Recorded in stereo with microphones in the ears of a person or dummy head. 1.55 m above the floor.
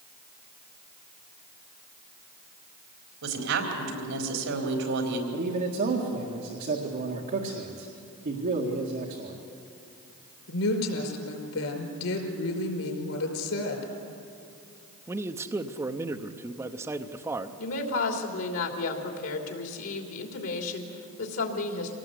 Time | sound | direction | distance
3.2 | a woman speaking | 75° right (ahead or behind) | 4 m
5.3 | a man speaking | 50° right (ahead or behind) | 1.8 m
10.5 | a woman speaking | 80° left | 5 m
15.1 | a man speaking | 15° right (ahead or behind) | 0.8 m
17.6 | a woman speaking | 75° left (ahead or behind) | 3 m